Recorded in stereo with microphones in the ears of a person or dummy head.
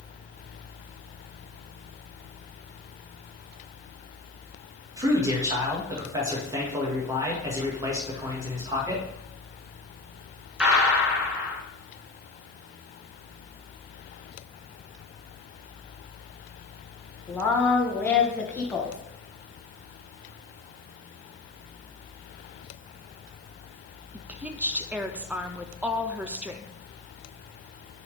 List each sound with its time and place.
5.0 s a man speaking: 25° right (ahead or behind), 1.8 m
10.6 s a gunshot: 10° right (ahead or behind), 1.3 m
17.3 s a woman speaking: 10° left (ahead or behind), 1.5 m
24.1 s a woman speaking: 10° right (ahead or behind), 0.5 m